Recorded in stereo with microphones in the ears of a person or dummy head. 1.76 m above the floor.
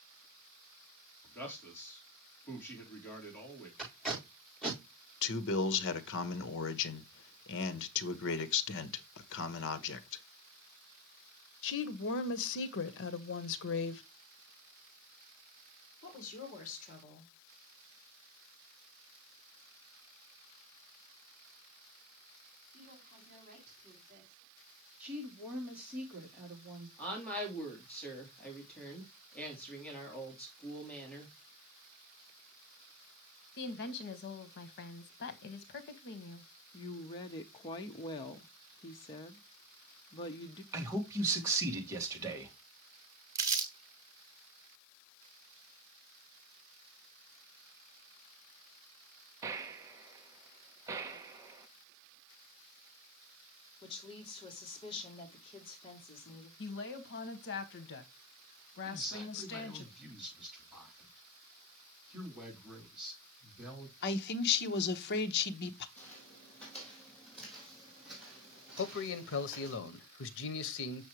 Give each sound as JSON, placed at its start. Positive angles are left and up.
{"t": 1.2, "sound": "a man speaking", "side_deg": 10, "distance_m": 3.5}
{"t": 3.8, "sound": "tape being pulled", "side_deg": 0, "distance_m": 6.5}
{"t": 5.2, "sound": "a man speaking", "side_deg": 70, "distance_m": 1.1}
{"t": 11.6, "sound": "a woman speaking", "side_deg": 70, "distance_m": 1.1}
{"t": 16.0, "sound": "a woman speaking", "side_deg": 40, "distance_m": 2.5}
{"t": 22.7, "sound": "a woman speaking", "side_deg": -40, "distance_m": 5.5}
{"t": 25.0, "sound": "a woman speaking", "side_deg": -10, "distance_m": 4.0}
{"t": 27.0, "sound": "a woman speaking", "side_deg": 10, "distance_m": 3.5}
{"t": 33.6, "sound": "a woman speaking", "side_deg": 60, "distance_m": 1.3}
{"t": 36.7, "sound": "a woman speaking", "side_deg": 30, "distance_m": 0.7}
{"t": 40.7, "sound": "a man speaking", "side_deg": -15, "distance_m": 2.0}
{"t": 43.4, "sound": "crumpling", "side_deg": -15, "distance_m": 0.7}
{"t": 49.4, "sound": "a gunshot", "side_deg": -15, "distance_m": 0.9}
{"t": 53.8, "sound": "a woman speaking", "side_deg": 25, "distance_m": 2.5}
{"t": 56.6, "sound": "a woman speaking", "side_deg": 65, "distance_m": 1.3}
{"t": 58.8, "sound": "a man speaking", "side_deg": -5, "distance_m": 7.0}
{"t": 64.0, "sound": "a man speaking", "side_deg": 60, "distance_m": 1.0}
{"t": 66.0, "sound": "footsteps", "side_deg": 10, "distance_m": 3.5}
{"t": 68.8, "sound": "a man speaking", "side_deg": 65, "distance_m": 0.9}